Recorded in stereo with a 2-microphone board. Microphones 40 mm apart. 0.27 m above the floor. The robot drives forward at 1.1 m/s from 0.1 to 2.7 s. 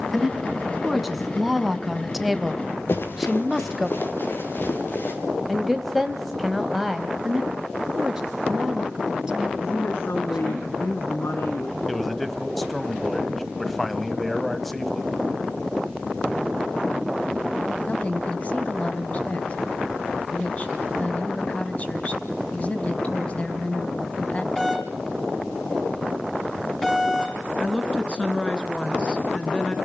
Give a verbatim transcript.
and that gorgeous lilac on the table. She must go back. And good sense cannot lie. And that gorgeous lilac on the table. Isn't it so they used the money? It was a difficult, stormy voyage, but finally they arrived safely. Nothing could exceed the love and respect which the younger cottagers exhibited towards their venerable companion. I looked at sunrise once, and then at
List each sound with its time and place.
0.1 s a woman speaking: centre (ahead or behind), 3.5 m; by 3.9 s 5° right (ahead or behind), 1.0 m
2.9 s running footsteps: 60° left (ahead or behind), 3 m; by 5.1 s 55° left (ahead or behind), 5.5 m
5.5 s a woman speaking: centre (ahead or behind), 1.4 m
7.2 s a woman speaking: 15° right (ahead or behind), 4.5 m
9.6 s a woman speaking: 70° left (ahead or behind), 2.5 m
11.9 s a man speaking: 5° left (ahead or behind), 1.6 m
17.9 s a woman speaking: 30° left (ahead or behind), 2 m
24.6 s a doorbell: 15° left (ahead or behind), 6.5 m
27.6 s a woman speaking: 25° left (ahead or behind), 3 m